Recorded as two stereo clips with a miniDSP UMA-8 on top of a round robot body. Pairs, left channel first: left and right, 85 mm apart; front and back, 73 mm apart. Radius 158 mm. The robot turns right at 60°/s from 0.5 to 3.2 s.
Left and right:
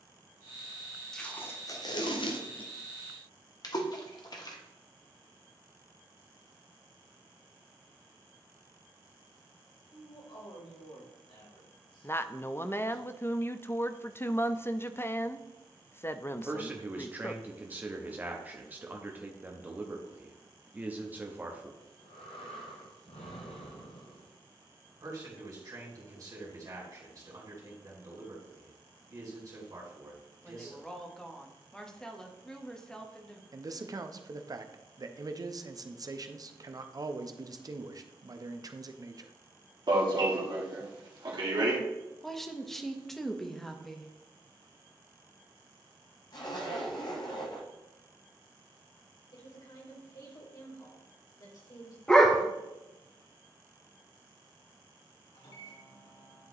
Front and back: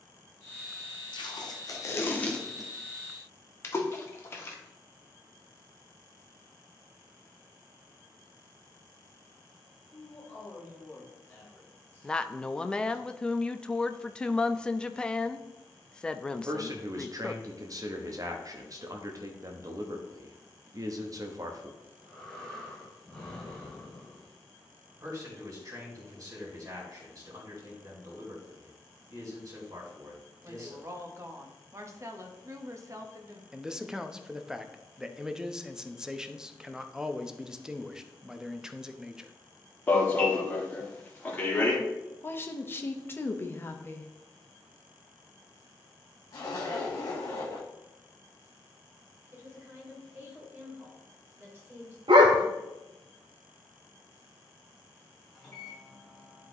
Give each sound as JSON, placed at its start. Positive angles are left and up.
{"t": 1.1, "sound": "tape being pulled", "azimuth_deg": 5, "distance_m": 1.0}
{"t": 3.6, "sound": "a splash", "azimuth_deg": 55, "distance_m": 1.2}
{"t": 9.9, "sound": "a man speaking", "azimuth_deg": 75, "distance_m": 3.0}
{"t": 12.0, "sound": "a woman speaking", "azimuth_deg": 65, "distance_m": 0.6}
{"t": 16.4, "sound": "a man speaking", "azimuth_deg": -160, "distance_m": 0.9}
{"t": 21.8, "sound": "breathing", "azimuth_deg": 80, "distance_m": 0.7}
{"t": 24.9, "sound": "a man speaking", "azimuth_deg": -140, "distance_m": 3.0}
{"t": 30.4, "sound": "a woman speaking", "azimuth_deg": 165, "distance_m": 1.3}
{"t": 33.5, "sound": "a man speaking", "azimuth_deg": -100, "distance_m": 0.8}
{"t": 39.9, "sound": "an alarm", "azimuth_deg": -65, "distance_m": 1.8}
{"t": 42.2, "sound": "a woman speaking", "azimuth_deg": 5, "distance_m": 1.1}
{"t": 46.3, "sound": "a zipper", "azimuth_deg": 50, "distance_m": 0.9}
{"t": 49.3, "sound": "a woman speaking", "azimuth_deg": 125, "distance_m": 3.0}
{"t": 52.1, "sound": "a dog barking", "azimuth_deg": 170, "distance_m": 0.5}
{"t": 55.3, "sound": "a microwave", "azimuth_deg": 90, "distance_m": 3.5}